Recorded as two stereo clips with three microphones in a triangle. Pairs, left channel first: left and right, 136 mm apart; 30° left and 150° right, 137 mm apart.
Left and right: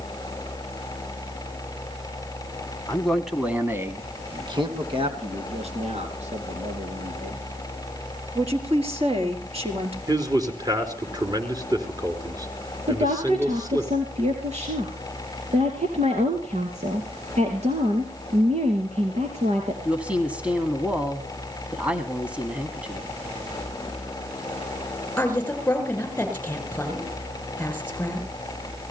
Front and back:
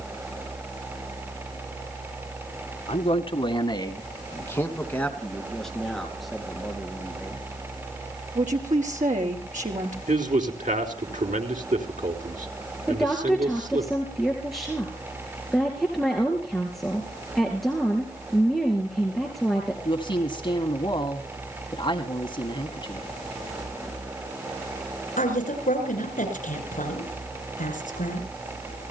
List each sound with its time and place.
2.9 s a man speaking: 10° left, 1.7 m; by 7.4 s 65° right, 5 m
8.3 s a woman speaking: 130° right, 5 m
10.1 s a man speaking: 150° right, 4 m
12.9 s a woman speaking: 60° right, 4 m
19.9 s a woman speaking: 10° right, 1.7 m
25.2 s a woman speaking: 15° left, 8.5 m